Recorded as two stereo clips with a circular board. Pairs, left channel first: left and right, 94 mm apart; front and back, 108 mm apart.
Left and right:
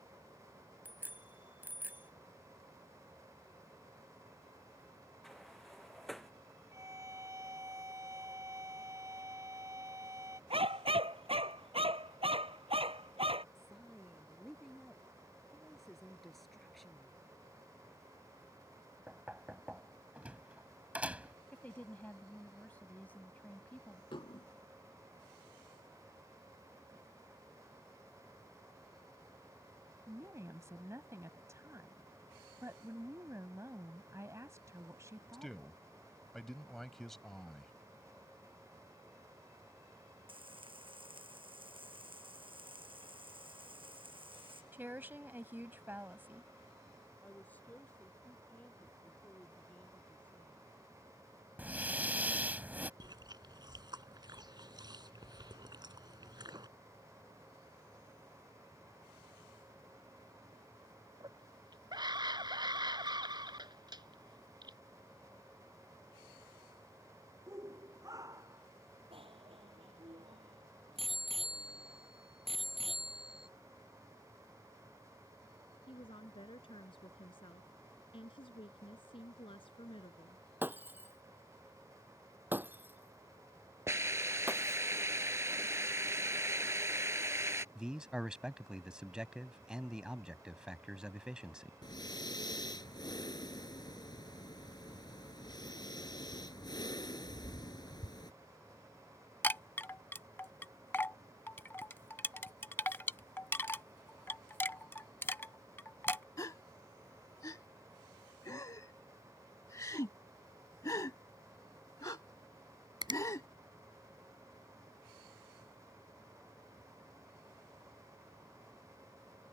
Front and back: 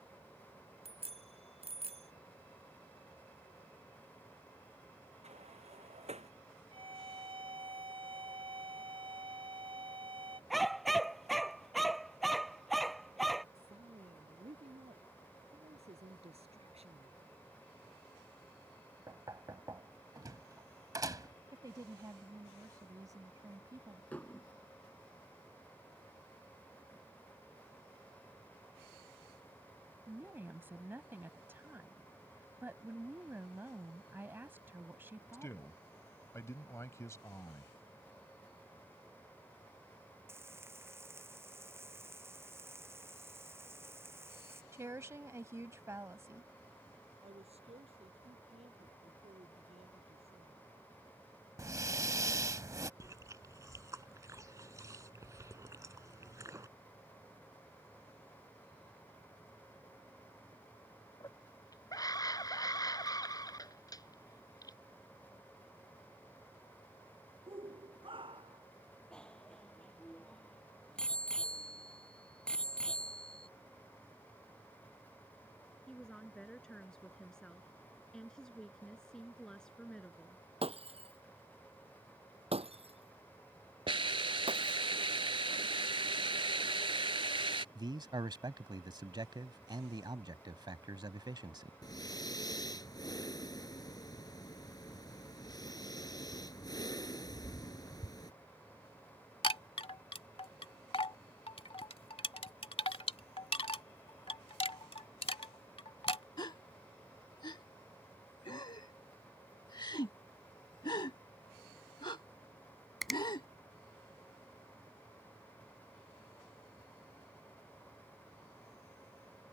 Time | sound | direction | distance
0.8 | a bicycle bell | 160° right | ?
5.2 | a sliding door | straight behind | ?
6.7 | a violin | 145° right | ?
10.5 | a dog barking | 90° right | ?
13.6 | a woman speaking | straight behind | ?
19.1 | knocking | 155° right | ?
21.5 | a woman speaking | 150° left | ?
24.1 | dishes clattering | 75° left | ?
30.1 | a woman speaking | 120° right | ?
35.3 | a man speaking | 10° left | ?
40.3 | frying | 115° right | ?
44.7 | a woman speaking | 140° right | ?
47.2 | a woman speaking | 165° left | ?
51.6 | breathing | 145° right | ?
53.0 | chewing | 120° right | ?
61.2 | a scream | 50° right | ?
67.5 | a shout | 140° right | ?
69.1 | a bicycle bell | 80° right | ?
75.9 | a woman speaking | 85° left | ?
80.6 | breaking glass | 155° right | ?
83.9 | a hiss | 145° right | ?
87.8 | a man speaking | 165° right | ?
91.8 | breathing | 50° left | ?
99.4 | a chime | 25° left | ?
106.4 | a gasp | 40° left | ?
113.0 | a finger snap | 90° right | ?